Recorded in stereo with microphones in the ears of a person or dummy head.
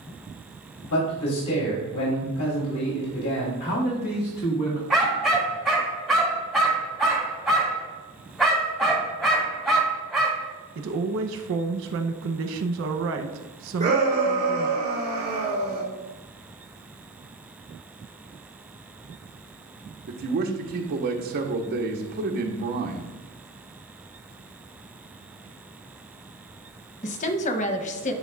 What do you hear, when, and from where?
0.9 s a man speaking: 80° left, 3 m
3.6 s a man speaking: 45° left (ahead or behind), 1.7 m
4.9 s a dog barking: centre (ahead or behind), 1.1 m
10.8 s a woman speaking: 65° right (ahead or behind), 0.8 m
13.8 s a shout: 40° right (ahead or behind), 3.5 m
20.1 s a man speaking: 45° right (ahead or behind), 0.9 m
27.0 s a woman speaking: 35° left (ahead or behind), 0.8 m